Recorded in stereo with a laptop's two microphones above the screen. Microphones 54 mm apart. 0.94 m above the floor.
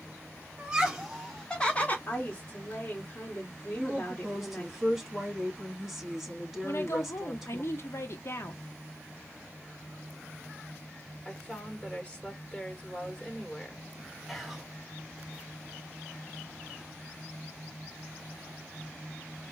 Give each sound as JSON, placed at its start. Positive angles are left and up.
{"t": 0.6, "sound": "laughter", "side_deg": -10, "distance_m": 2.5}
{"t": 2.1, "sound": "a woman speaking", "side_deg": 25, "distance_m": 2.0}
{"t": 3.8, "sound": "a woman speaking", "side_deg": -5, "distance_m": 2.5}
{"t": 6.6, "sound": "a woman speaking", "side_deg": 60, "distance_m": 1.0}
{"t": 11.2, "sound": "a woman speaking", "side_deg": 15, "distance_m": 3.5}
{"t": 14.3, "sound": "whispering", "side_deg": -5, "distance_m": 1.1}